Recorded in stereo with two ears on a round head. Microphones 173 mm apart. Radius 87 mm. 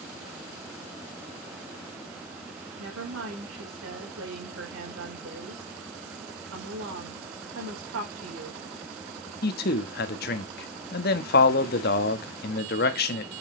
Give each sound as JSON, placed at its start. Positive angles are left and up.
{"t": 2.8, "sound": "a woman speaking", "side_deg": -80, "distance_m": 3.5}
{"t": 9.4, "sound": "a man speaking", "side_deg": 50, "distance_m": 1.1}